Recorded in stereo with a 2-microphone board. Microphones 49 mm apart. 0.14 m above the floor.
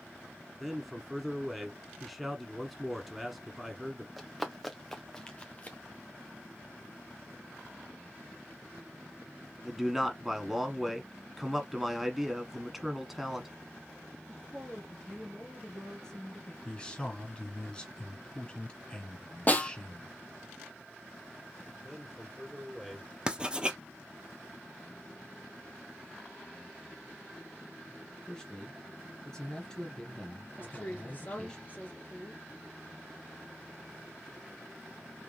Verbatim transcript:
Then, from further away, he shouted once more to ask if I heard the... They do not, by a long way, come up to my idea of the maternal talent. He sobbed in his important anguish. Then, from further away... Firstly, it's enough to have been done. That's true. The song says it.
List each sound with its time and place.
0.6 s a man speaking: centre (ahead or behind), 1.2 m
4.2 s running footsteps: 5° right (ahead or behind), 1.5 m; by 5.8 s 35° left (ahead or behind), 0.7 m
9.6 s a man speaking: 5° right (ahead or behind), 1.2 m
14.3 s a woman speaking: 15° left (ahead or behind), 2 m
16.6 s a man speaking: 20° left (ahead or behind), 1.8 m
19.5 s a snare drum: 35° left (ahead or behind), 0.8 m
21.8 s a man speaking: 5° right (ahead or behind), 2.5 m
23.3 s writing: 20° right (ahead or behind), 0.7 m
28.3 s a man speaking: 10° left (ahead or behind), 3 m
30.6 s a woman speaking: 40° left (ahead or behind), 2.5 m